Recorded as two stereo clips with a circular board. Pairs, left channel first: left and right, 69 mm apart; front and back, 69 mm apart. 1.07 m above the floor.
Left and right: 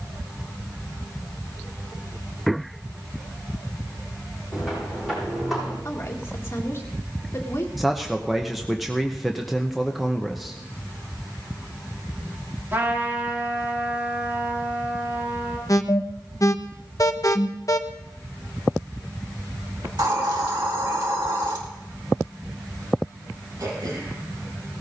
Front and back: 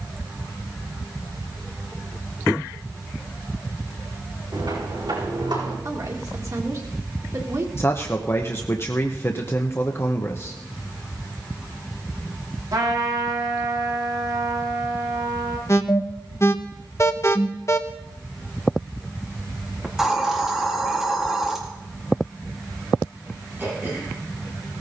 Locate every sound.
4.5 s footsteps: 170° right, 9.5 m; by 5.8 s 175° right, 9.5 m
5.8 s a woman speaking: 145° left, 2.5 m
7.8 s a man speaking: straight ahead, 0.8 m
12.7 s a trumpet: 150° right, 2.5 m
15.7 s an alarm: 50° left, 0.8 m
19.8 s a hiss: 95° right, 2 m
23.6 s throat clearing: 115° right, 5 m